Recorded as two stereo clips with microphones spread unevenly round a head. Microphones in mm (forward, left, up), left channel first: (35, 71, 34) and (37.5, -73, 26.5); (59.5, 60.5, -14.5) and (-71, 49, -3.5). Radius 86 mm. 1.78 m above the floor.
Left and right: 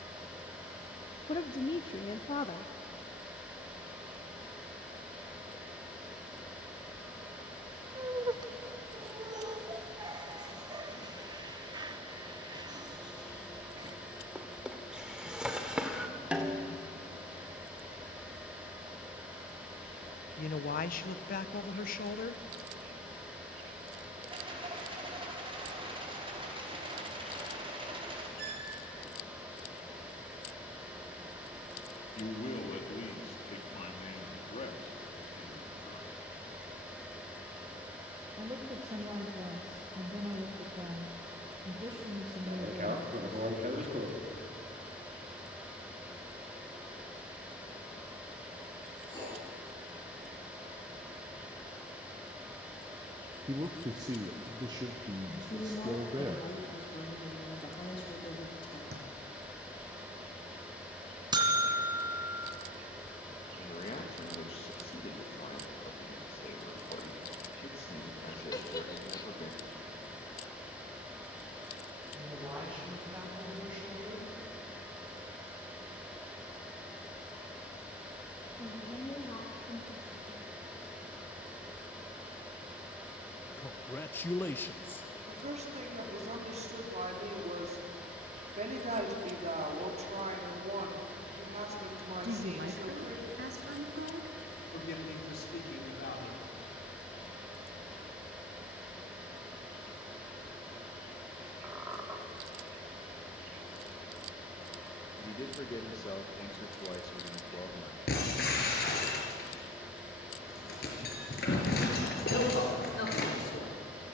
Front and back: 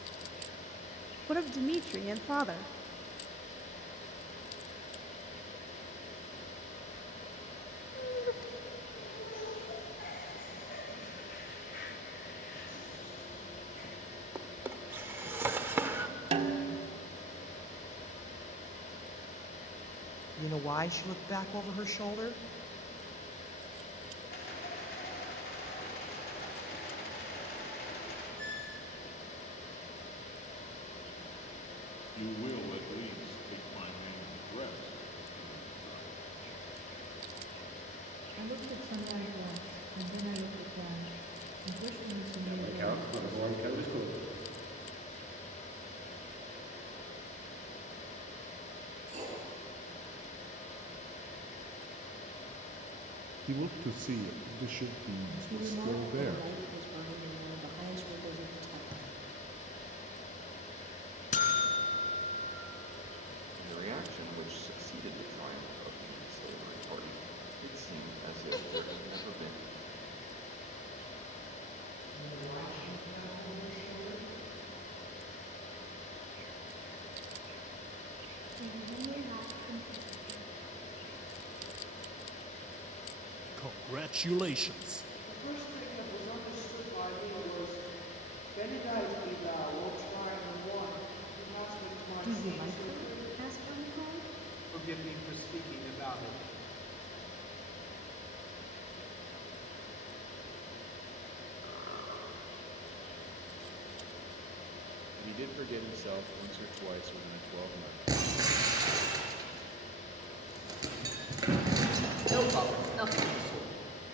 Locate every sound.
1.3 s a woman speaking: 105° left, 0.5 m
8.0 s laughter: 25° right, 1.4 m
14.3 s a drawer: 175° right, 1.5 m
16.3 s a snare drum: 175° right, 1.9 m
20.4 s a man speaking: 70° left, 1.2 m
24.3 s a rattle: 35° right, 5.5 m
28.4 s a squeak: 80° right, 5 m
32.1 s a man speaking: 50° left, 3 m
38.4 s a woman speaking: 160° right, 1.9 m
42.5 s a man speaking: 140° right, 3.5 m
49.1 s writing: 155° left, 8.5 m
53.5 s a man speaking: 160° right, 1.0 m
55.5 s a woman speaking: 150° left, 2.5 m
58.9 s a thud: 95° right, 4 m
61.3 s a buzzer: 30° right, 3 m
63.6 s a man speaking: 150° left, 3 m
68.5 s a giggle: 50° left, 1.2 m
72.1 s a man speaking: 10° right, 10 m
78.6 s a woman speaking: 160° left, 3 m
83.6 s a man speaking: 130° left, 0.5 m
85.3 s a woman speaking: 45° right, 4.5 m
92.2 s a woman speaking: 120° right, 1.6 m
94.7 s a man speaking: 85° left, 5 m
101.6 s a squeak: 15° right, 3.5 m
105.2 s a man speaking: 160° left, 1.5 m
108.1 s breaking glass: 125° left, 6 m
112.3 s a man speaking: 105° left, 4.5 m